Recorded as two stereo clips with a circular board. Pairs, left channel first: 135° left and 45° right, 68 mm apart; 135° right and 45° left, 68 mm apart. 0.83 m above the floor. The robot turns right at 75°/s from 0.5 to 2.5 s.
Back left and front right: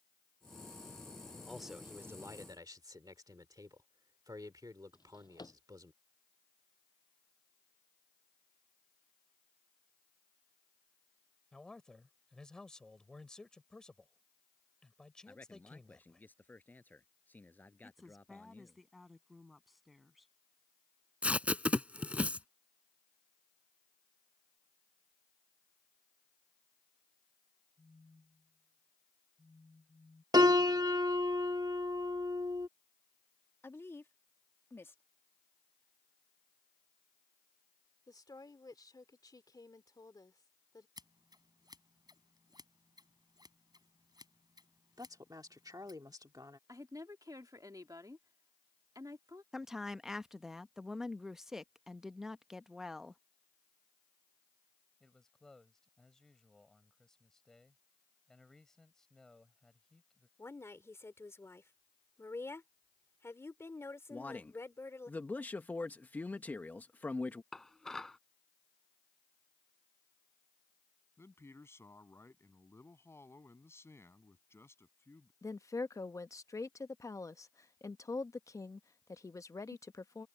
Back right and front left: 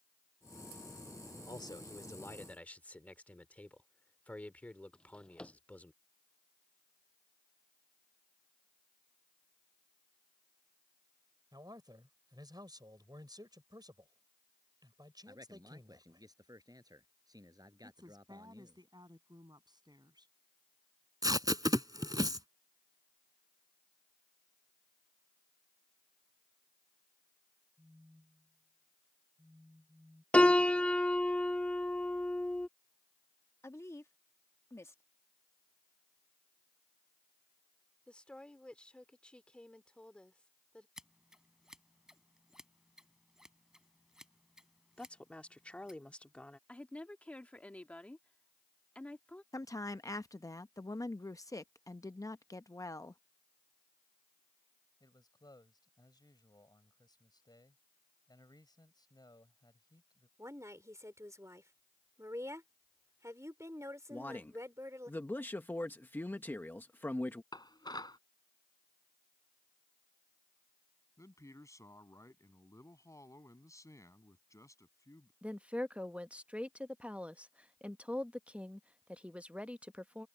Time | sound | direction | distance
1.5 | a man speaking | 145° right | ?
4.9 | a drawer | 150° left | ?
11.5 | a man speaking | 55° left | ?
15.3 | a man speaking | 70° left | ?
17.8 | a woman speaking | 45° left | ?
21.2 | tape being pulled | 25° left | ?
27.8 | a phone buzzing | 120° left | ?
30.3 | a piano | 60° right | ?
33.6 | a woman speaking | straight behind | ?
38.1 | a woman speaking | 150° left | ?
41.0 | scissors | 35° right | ?
45.0 | a woman speaking | 65° right | ?
46.7 | a woman speaking | 65° right | ?
49.5 | a woman speaking | 130° right | ?
55.0 | a man speaking | 145° right | ?
60.4 | a woman speaking | 85° left | ?
64.1 | a man speaking | straight behind | ?
67.5 | dishes clattering | 140° right | ?
71.2 | a man speaking | 175° right | ?
75.4 | a woman speaking | 115° left | ?